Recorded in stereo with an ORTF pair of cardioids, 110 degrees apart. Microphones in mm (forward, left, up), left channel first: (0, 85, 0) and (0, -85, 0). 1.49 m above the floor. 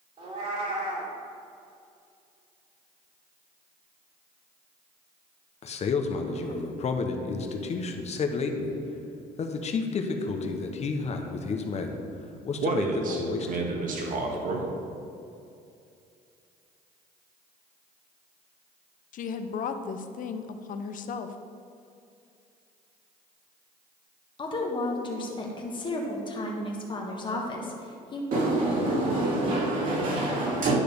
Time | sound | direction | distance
0.2 | a cat meowing | 40° right | 2.5 m
5.6 | a man speaking | 45° left | 1.0 m
12.6 | a man speaking | 55° right | 1.8 m
19.1 | a woman speaking | 55° left | 0.7 m
24.4 | a woman speaking | 30° left | 1.4 m
28.3 | a sliding door | 55° right | 3 m